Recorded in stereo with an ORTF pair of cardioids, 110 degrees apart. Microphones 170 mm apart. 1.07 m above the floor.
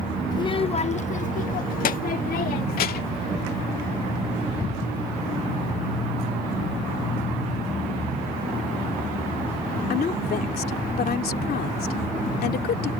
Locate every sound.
0.3 s a child speaking: 25° left; by 3.2 s 65° left
9.9 s a woman speaking: 70° left